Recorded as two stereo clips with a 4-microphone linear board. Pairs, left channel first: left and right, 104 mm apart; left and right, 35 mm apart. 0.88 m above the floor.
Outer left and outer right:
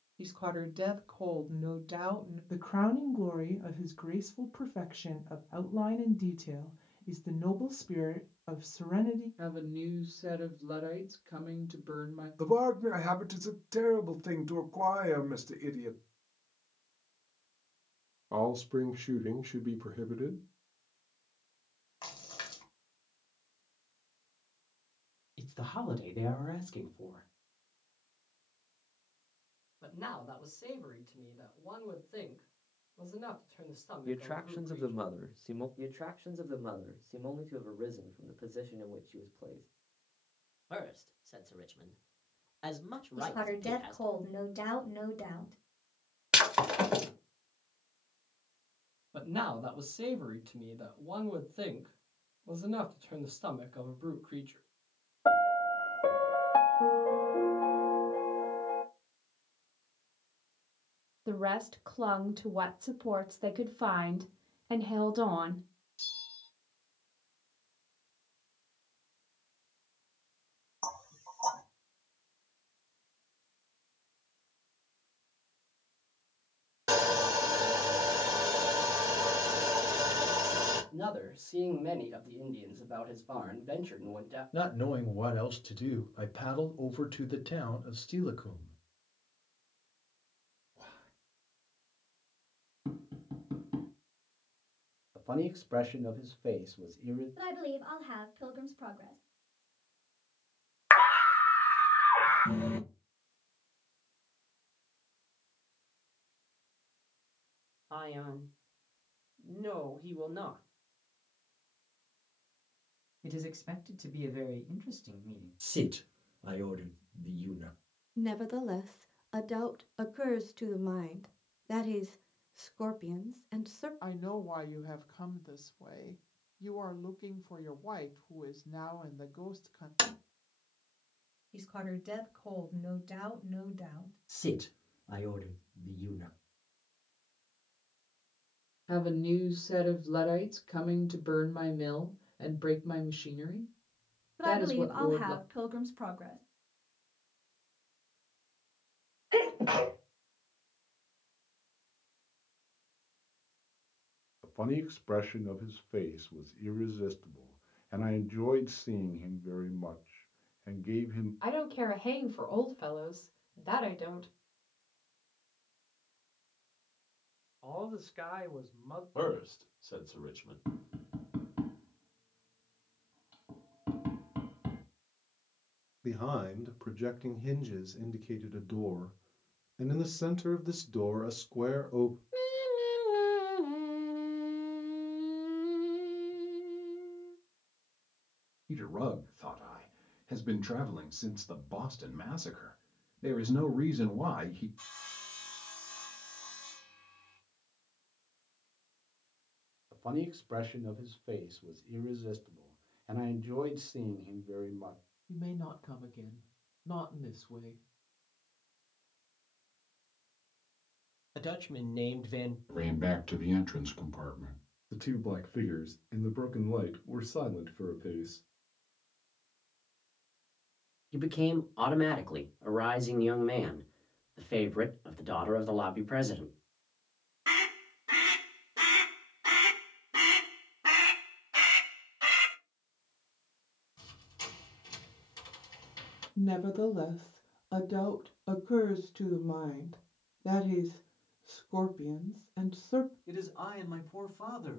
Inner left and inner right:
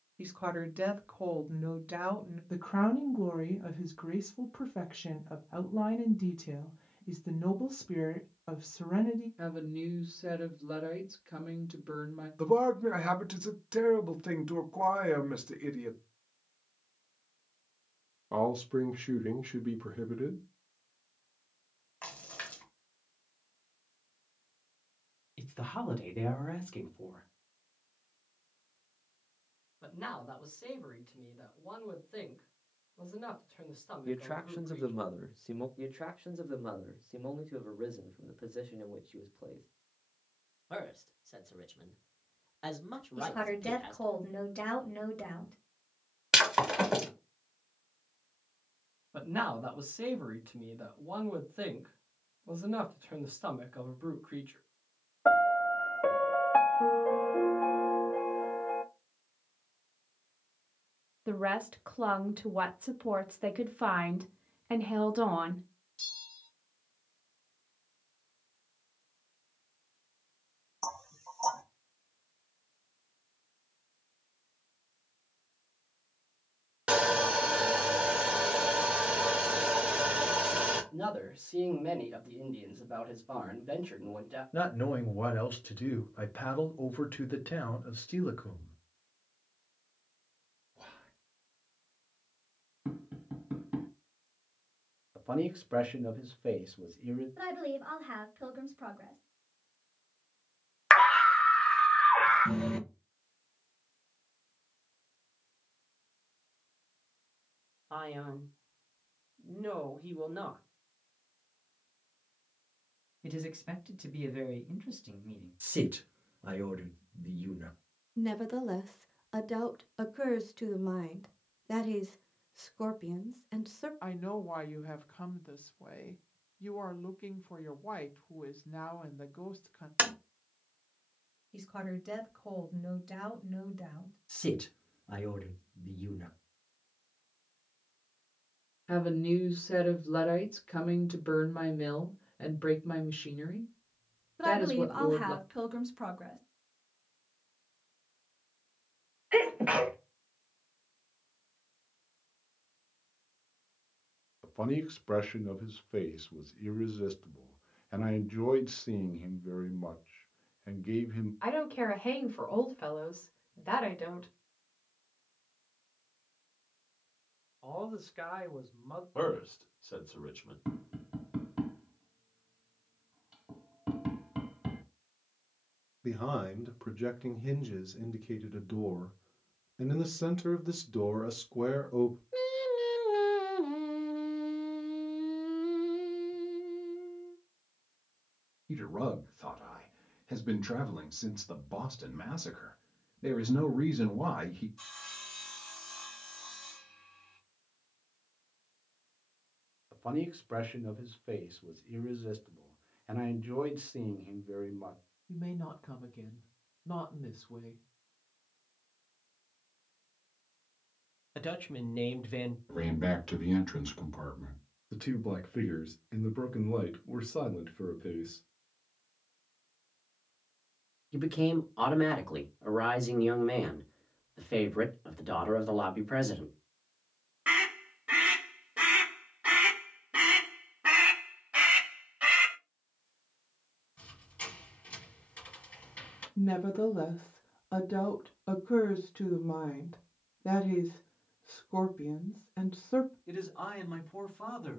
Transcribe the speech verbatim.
He's caught her death cold, no doubt. The crowning glory of his graceful perfection of outline and detail is the noble spirit of serenity. Have a new set of Luddites coming to burn my... The Wagner habit is a terrible thing to acquire, Mister Idiot. All spring shooting should be prohibited. It's the holiday they are asking for. But now that was savory to me that one would think was enough to turn the stomach. The attractions of the mother seem the attractions of the mother seem only to have arisen from the position in which she was placed. First, said Sir Richmond, as much right. He caught her death cold, no doubt, no doubt. But now that was savory to me that one would think was enough to turn the stomach of a brute creature. The rest clung to what supports they could find and held on. Another, seeing many of the Indians about his barn, ventured and went down. Not knowing what else to do, I paddled over to the town of Steilacoom. The funny expression of his face was irritating. But I believe I'll have Pilgrim's Progress. Ion. No, he will not. It is expected to be a very interesting meeting. Sit, I ordered the eunuch. Nevertheless, a doubt occurs to the mind. That is, scorpions and serpents. I know why you have come this way. You are looking for your wife, who is now in the ghost country. He's caught her death cold, no doubt, no doubt. Sit, I ordered the eunuch. Have a new set of Luddites coming to burn my mill and break my machinery? But that I believe I'll Lord have Lud Pilgrim's Progress. The funny expression of his face was irresistible, and I enjoyed seeing him very much, and gave him... I don't care a hang for old fellows. That I don't. All the sky was mother... First, said Sir Richmond. Behind, projecting hinges indicated a door, and in the center of this door a square oak. Peter Rugg, thought I, has been traveling since the Boston Massacre. There is no reason why he... The funny expression of his face was irresistible, and I enjoyed seeing him very much. You may not come again. Not in this way. A Dutchman named Van ran back to the entrance compartment. The two black figures in the broken light were silent for a pace. He became automatically a rising young man, the favorite of the daughter of the lobby president. Nevertheless, a doubt occurs to the mind. That is, scorpions and serpents. It is I and my poor father.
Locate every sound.
0.2 s a woman speaking: 55° right (ahead or behind), 0.7 m
2.5 s a woman speaking: 20° left (ahead or behind), 0.6 m
9.4 s a woman speaking: 25° right (ahead or behind), 1.1 m
12.4 s a man speaking: 30° right (ahead or behind), 0.7 m
18.3 s a man speaking: 30° right (ahead or behind), 0.5 m
22.0 s a splash: 50° left (ahead or behind), 1.2 m
25.4 s a woman speaking: 45° left (ahead or behind), 1.0 m
29.8 s a man speaking: 35° left (ahead or behind), 1.8 m
34.0 s a man speaking: 10° left (ahead or behind), 0.6 m
35.8 s a man speaking: 25° right (ahead or behind), 0.9 m
40.7 s a man speaking: centre (ahead or behind), 1.0 m
43.2 s a woman speaking: 35° left (ahead or behind), 1.5 m
46.3 s breaking glass: 10° right (ahead or behind), 1.4 m
49.1 s a man speaking: 65° right (ahead or behind), 1.1 m
55.2 s a piano: 45° left (ahead or behind), 0.8 m
61.3 s a woman speaking: 45° right (ahead or behind), 0.7 m
66.0 s a bell: 25° left (ahead or behind), 1.4 m
70.8 s knocking: 15° left (ahead or behind), 0.7 m
76.9 s sawing: 35° right (ahead or behind), 1.2 m
80.9 s a man speaking: 25° right (ahead or behind), 1.1 m
84.5 s a man speaking: 60° left (ahead or behind), 0.6 m
90.8 s whispering: 30° right (ahead or behind), 1.7 m
92.8 s tapping: 45° right (ahead or behind), 1.3 m
95.2 s a man speaking: 30° right (ahead or behind), 0.7 m
97.4 s a woman speaking: 65° right (ahead or behind), 1.0 m
100.9 s a scream: 20° left (ahead or behind), 0.6 m
107.9 s a man speaking: 40° right (ahead or behind), 1.4 m
113.2 s a man speaking: 30° right (ahead or behind), 1.8 m
115.6 s a man speaking: 65° right (ahead or behind), 0.9 m
118.2 s a woman speaking: 5° right (ahead or behind), 0.5 m
124.0 s a woman speaking: 45° left (ahead or behind), 0.5 m
130.0 s tapping: 55° right (ahead or behind), 0.8 m
131.5 s a woman speaking: 5° right (ahead or behind), 1.2 m
134.3 s a man speaking: 30° left (ahead or behind), 1.9 m
138.9 s a woman speaking: 45° left (ahead or behind), 1.1 m
144.4 s a woman speaking: 20° right (ahead or behind), 0.8 m
149.3 s a sneeze: 45° right (ahead or behind), 1.0 m
154.4 s a man speaking: 25° left (ahead or behind), 0.6 m
161.4 s a woman speaking: 50° left (ahead or behind), 1.2 m
167.6 s a man speaking: 5° right (ahead or behind), 0.8 m
169.2 s a man speaking: 50° left (ahead or behind), 1.1 m
170.7 s tapping: 20° right (ahead or behind), 1.2 m
176.0 s a man speaking: centre (ahead or behind), 0.6 m
182.3 s singing: 20° left (ahead or behind), 0.6 m
188.7 s a man speaking: 15° right (ahead or behind), 0.7 m
194.8 s sawing: 15° left (ahead or behind), 1.7 m
199.9 s a man speaking: 50° right (ahead or behind), 0.9 m
205.3 s a woman speaking: 45° left (ahead or behind), 0.6 m
211.3 s a man speaking: 40° left (ahead or behind), 0.7 m
212.7 s a man speaking: 10° left (ahead or behind), 1.0 m
214.9 s a man speaking: 30° left (ahead or behind), 0.7 m
221.1 s a man speaking: centre (ahead or behind), 1.4 m
227.5 s a scream: 35° right (ahead or behind), 1.4 m
234.0 s a squeak: 40° left (ahead or behind), 1.2 m
236.4 s a woman speaking: 60° left (ahead or behind), 0.7 m
243.3 s a man speaking: 35° left (ahead or behind), 1.7 m